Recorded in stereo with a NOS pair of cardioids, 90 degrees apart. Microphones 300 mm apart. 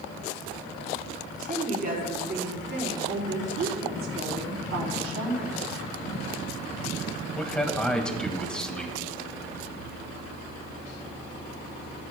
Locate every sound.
1.4 s a woman speaking: 30° right, 4.5 m; by 5.6 s 65° right, 3.5 m
7.3 s a man speaking: 5° left, 1.8 m